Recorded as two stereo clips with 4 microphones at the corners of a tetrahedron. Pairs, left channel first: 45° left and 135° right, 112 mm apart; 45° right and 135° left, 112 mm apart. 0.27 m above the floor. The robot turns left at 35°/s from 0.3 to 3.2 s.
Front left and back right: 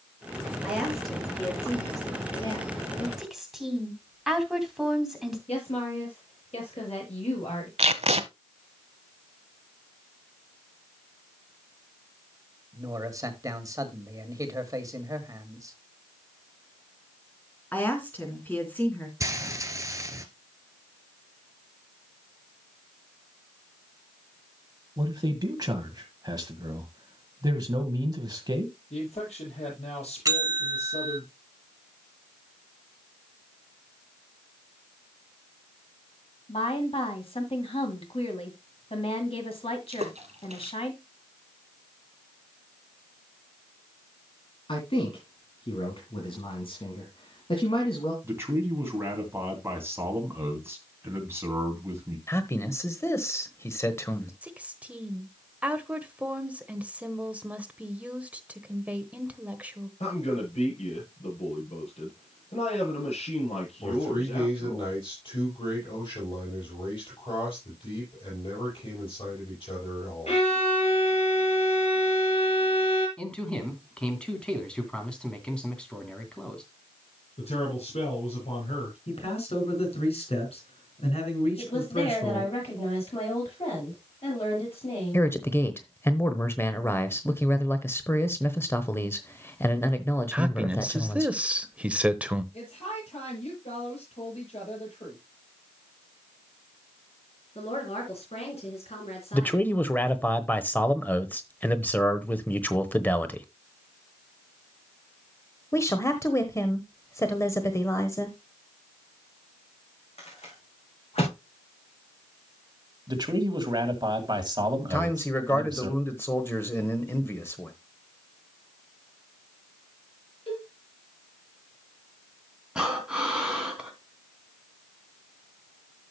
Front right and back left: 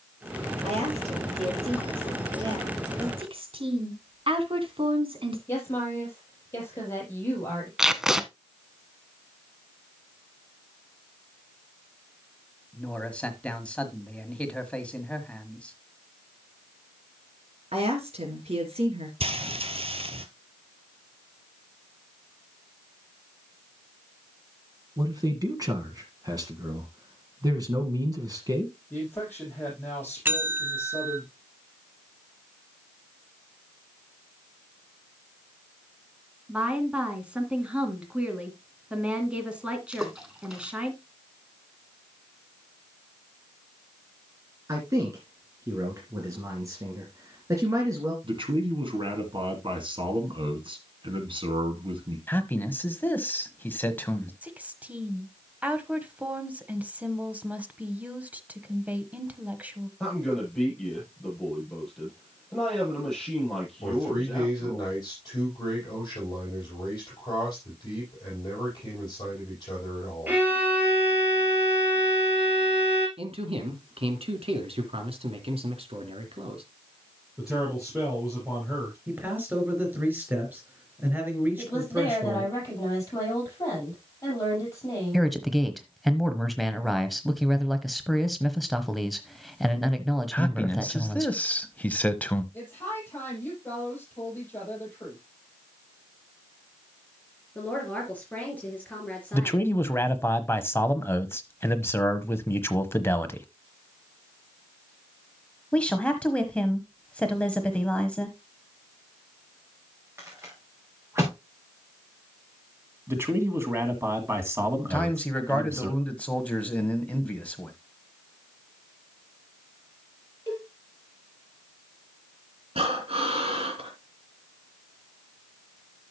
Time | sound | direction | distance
0.6 | a woman speaking | 145° left | 6 m
3.2 | a woman speaking | 140° left | 2.5 m
5.5 | a woman speaking | 25° left | 7.5 m
7.8 | tape being pulled | 140° right | 0.7 m
12.7 | a man speaking | 115° right | 1.6 m
17.7 | a woman speaking | 120° left | 3.5 m
19.2 | frying | 165° left | 1.0 m
25.0 | a man speaking | straight behind | 1.7 m
28.9 | a man speaking | 30° left | 8.5 m
30.2 | a bell | 165° right | 0.9 m
36.5 | a woman speaking | 55° left | 2.5 m
39.9 | a splash | 145° right | 2.5 m
44.7 | a man speaking | 75° left | 2.5 m
48.2 | a man speaking | 160° left | 2.5 m
52.3 | a man speaking | 5° left | 1.3 m
54.4 | a woman speaking | 175° left | 1.1 m
60.0 | a man speaking | 40° left | 7 m
63.8 | a man speaking | 5° left | 8 m
70.3 | a violin | 65° left | 4 m
73.2 | a man speaking | 125° left | 3 m
77.4 | a man speaking | 50° left | 5 m
79.1 | a man speaking | 65° left | 4.5 m
81.6 | a woman speaking | 15° left | 8 m
85.1 | a man speaking | 45° left | 1.0 m
90.3 | a man speaking | 85° right | 0.9 m
92.5 | a woman speaking | 30° left | 7 m
97.5 | a woman speaking | 30° left | 4 m
99.3 | a man speaking | 10° right | 0.9 m
105.7 | a woman speaking | 20° left | 1.1 m
110.2 | a rattle | 70° left | 4.5 m
113.1 | a man speaking | 165° right | 2 m
114.9 | a man speaking | 15° left | 1.2 m
120.5 | a cowbell | 15° left | 6 m
122.8 | breathing | 145° left | 3 m